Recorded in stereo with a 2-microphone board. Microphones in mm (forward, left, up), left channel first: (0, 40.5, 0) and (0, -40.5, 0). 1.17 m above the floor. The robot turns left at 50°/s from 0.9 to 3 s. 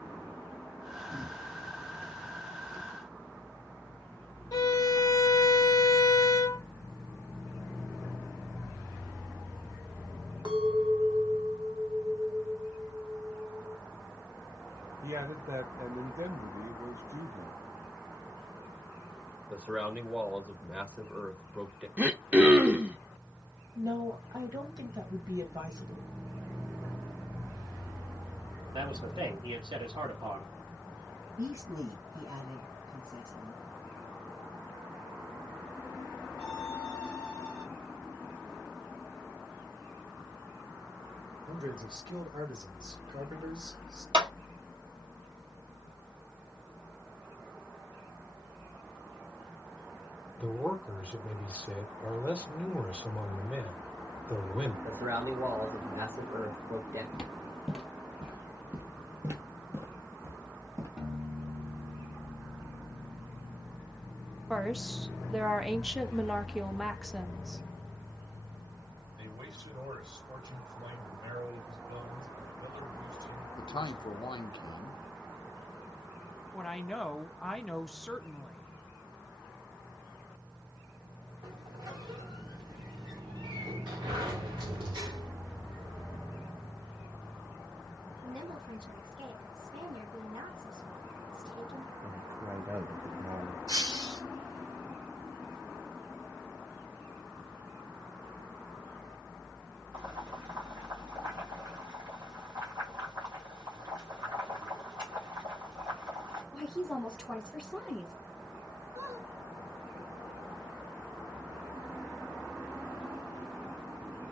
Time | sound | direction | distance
4.5 | a violin | 50° left (ahead or behind) | 0.9 m
10.4 | a clink | 65° right (ahead or behind) | 1.0 m
15.0 | a man speaking | 40° right (ahead or behind) | 0.7 m
19.5 | a man speaking | 15° right (ahead or behind) | 1.4 m
22.0 | throat clearing | 15° right (ahead or behind) | 0.6 m
23.8 | a woman speaking | 50° right (ahead or behind) | 2.0 m
28.7 | a man speaking | 80° right | 1.8 m
31.4 | a man speaking | 45° right (ahead or behind) | 2 m
36.4 | a violin | 70° right (ahead or behind) | 2.5 m
41.5 | a man speaking | 75° right (ahead or behind) | 2.0 m
44.1 | a clap | 70° right (ahead or behind) | 1.2 m
50.4 | a man speaking | 15° right (ahead or behind) | 1.4 m
54.8 | a man speaking | 40° right (ahead or behind) | 1.3 m
57.1 | footsteps | 10° left (ahead or behind) | 1.3 m
61.0 | a piano | 10° right (ahead or behind) | 1.0 m
64.5 | a woman speaking | 5° right (ahead or behind) | 0.6 m
69.2 | a man speaking | 75° right (ahead or behind) | 2.5 m
73.6 | a man speaking | 70° left (ahead or behind) | 0.5 m
76.5 | a woman speaking | 5° left (ahead or behind) | 0.7 m
81.4 | a sliding door | 75° right (ahead or behind) | 1.9 m
88.2 | a woman speaking | 80° right | 3 m
92.0 | a man speaking | 35° right (ahead or behind) | 0.5 m
93.7 | breaking glass | 45° right (ahead or behind) | 2.5 m
99.9 | boiling | 60° right (ahead or behind) | 2.5 m
106.5 | a woman speaking | centre (ahead or behind) | 1.4 m
109.0 | a squeak | 35° right (ahead or behind) | 0.7 m